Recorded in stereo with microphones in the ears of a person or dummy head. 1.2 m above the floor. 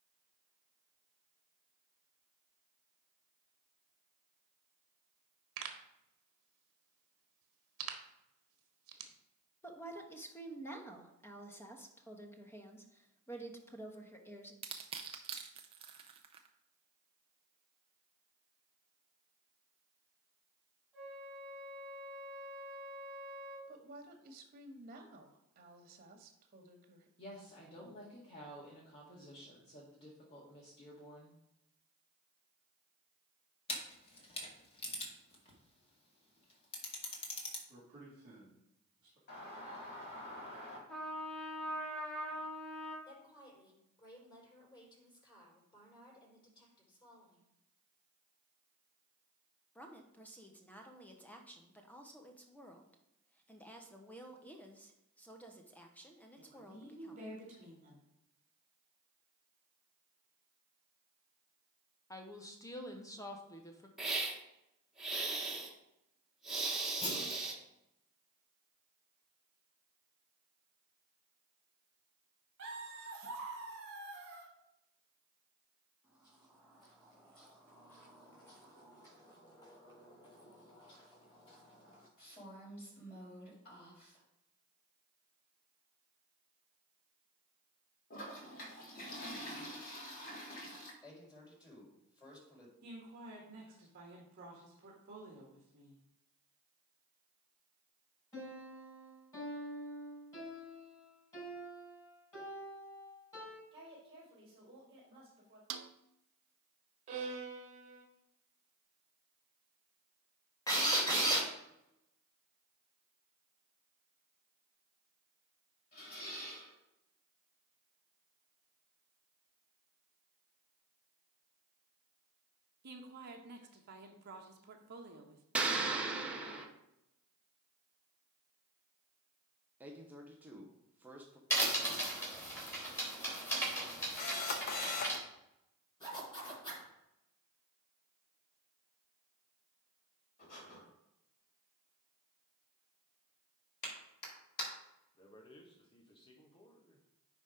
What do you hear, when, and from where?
5.6 s a pop: 75° right (ahead or behind), 1.1 m
9.6 s a woman speaking: 15° left (ahead or behind), 1.1 m
14.6 s crushing: 30° right (ahead or behind), 0.5 m
20.9 s a flute: 10° right (ahead or behind), 4.5 m
23.7 s a woman speaking: 40° right (ahead or behind), 1.2 m
27.2 s a woman speaking: 30° left (ahead or behind), 1.7 m
33.7 s a camera shutter: 35° left (ahead or behind), 1.8 m
37.7 s a man speaking: 25° right (ahead or behind), 2.0 m
39.3 s a doorbell: 55° left (ahead or behind), 3.5 m
40.9 s a trumpet: 5° left (ahead or behind), 1.5 m
43.0 s a woman speaking: 30° left (ahead or behind), 5 m
49.8 s a woman speaking: 5° left (ahead or behind), 0.9 m
56.4 s a woman speaking: 40° right (ahead or behind), 3 m
62.1 s a woman speaking: 15° left (ahead or behind), 0.9 m
64.0 s a hiss: centre (ahead or behind), 1.3 m
67.0 s a clunk: 20° left (ahead or behind), 4 m
72.6 s laughter: 60° right (ahead or behind), 1.6 m
76.0 s footsteps: 5° right (ahead or behind), 2.5 m; by 82.1 s 35° left (ahead or behind), 4.5 m
82.2 s a woman speaking: 40° left (ahead or behind), 4.5 m
88.1 s a toilet flushing: 50° left (ahead or behind), 2.5 m
91.0 s a man speaking: 25° left (ahead or behind), 4.5 m
92.8 s a woman speaking: 50° right (ahead or behind), 1.7 m
98.3 s a piano: 20° left (ahead or behind), 4.5 m
103.7 s a woman speaking: 30° right (ahead or behind), 3.5 m
105.7 s a snare drum: 70° right (ahead or behind), 0.6 m
107.1 s a violin: 40° right (ahead or behind), 1.2 m
110.7 s a drill: 20° left (ahead or behind), 2 m
115.9 s dishes clattering: 55° left (ahead or behind), 3.5 m
122.8 s a woman speaking: 50° right (ahead or behind), 1.3 m
125.5 s an explosion: centre (ahead or behind), 0.9 m
129.8 s a man speaking: 10° right (ahead or behind), 0.7 m
131.5 s a crack: 20° left (ahead or behind), 3.5 m
134.2 s a camera shutter: 45° left (ahead or behind), 0.8 m
136.0 s a zipper: 25° left (ahead or behind), 4 m
140.4 s breathing: 45° left (ahead or behind), 3.5 m
143.8 s a clap: 55° left (ahead or behind), 3 m
145.1 s a man speaking: 25° left (ahead or behind), 1.4 m